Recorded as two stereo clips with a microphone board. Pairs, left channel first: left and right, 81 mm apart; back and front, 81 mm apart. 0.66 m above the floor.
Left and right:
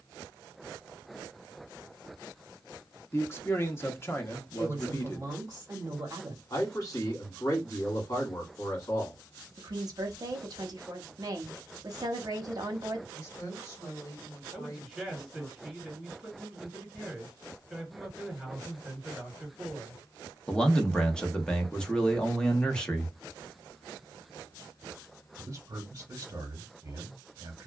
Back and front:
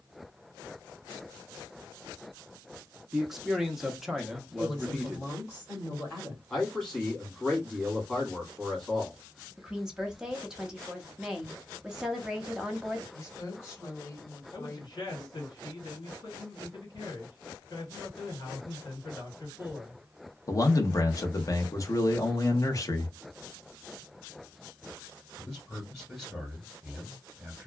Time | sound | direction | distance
3.1 | a man speaking | 85° left | 0.6 m
4.6 | a woman speaking | 140° right | 1.1 m
6.5 | a man speaking | 100° left | 1.5 m
9.6 | a woman speaking | 80° right | 0.8 m
13.1 | a woman speaking | 125° left | 1.7 m
14.5 | a man speaking | 170° right | 1.8 m
20.5 | a man speaking | 165° left | 0.7 m
25.4 | a man speaking | 95° right | 1.2 m